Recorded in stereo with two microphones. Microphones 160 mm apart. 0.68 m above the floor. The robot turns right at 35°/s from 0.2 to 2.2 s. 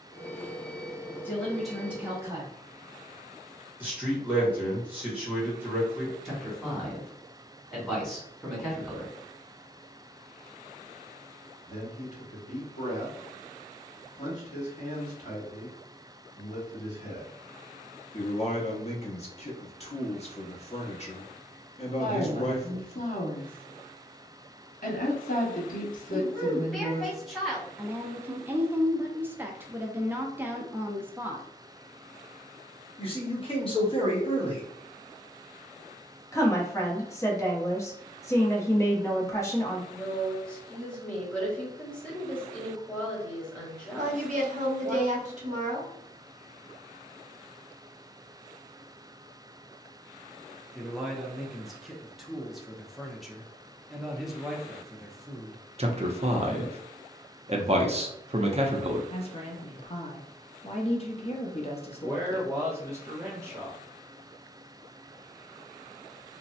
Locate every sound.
1.2 s a woman speaking: 160° left, 1.3 m; by 2.5 s 160° right, 1.3 m
3.8 s a man speaking: 10° right (ahead or behind), 1.0 m
6.2 s a man speaking: centre (ahead or behind), 1.5 m
11.7 s a man speaking: 45° left (ahead or behind), 1.5 m
18.1 s a man speaking: 40° left (ahead or behind), 0.8 m
22.0 s a woman speaking: 55° left (ahead or behind), 1.3 m
26.1 s a woman speaking: centre (ahead or behind), 1.2 m
27.8 s a woman speaking: 10° right (ahead or behind), 0.5 m
33.0 s a man speaking: 35° left (ahead or behind), 1.3 m
36.3 s a woman speaking: 20° left (ahead or behind), 0.7 m
39.9 s a woman speaking: 5° left (ahead or behind), 1.2 m
44.0 s a woman speaking: 50° right (ahead or behind), 1.0 m
50.8 s a man speaking: centre (ahead or behind), 0.6 m
55.8 s a man speaking: 40° right (ahead or behind), 0.6 m
59.1 s a woman speaking: 40° left (ahead or behind), 0.7 m
62.0 s a man speaking: 20° right (ahead or behind), 1.2 m